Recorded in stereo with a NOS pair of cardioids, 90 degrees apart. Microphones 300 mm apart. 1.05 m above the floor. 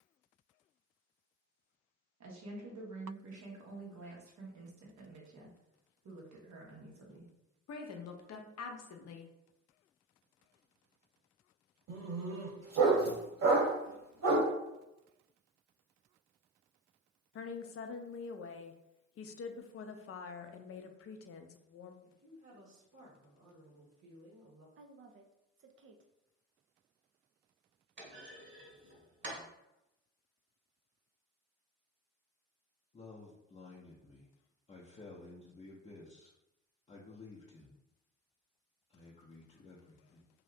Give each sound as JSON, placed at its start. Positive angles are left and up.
{"t": 2.2, "sound": "a woman speaking", "azimuth_deg": -65, "distance_m": 1.2}
{"t": 7.7, "sound": "a woman speaking", "azimuth_deg": 55, "distance_m": 0.8}
{"t": 11.9, "sound": "a dog barking", "azimuth_deg": -60, "distance_m": 1.6}
{"t": 17.4, "sound": "a woman speaking", "azimuth_deg": 50, "distance_m": 0.5}
{"t": 22.0, "sound": "a woman speaking", "azimuth_deg": -65, "distance_m": 1.4}
{"t": 24.8, "sound": "a woman speaking", "azimuth_deg": -45, "distance_m": 0.6}
{"t": 28.0, "sound": "a clunk", "azimuth_deg": -40, "distance_m": 1.8}
{"t": 32.9, "sound": "a man speaking", "azimuth_deg": 25, "distance_m": 0.6}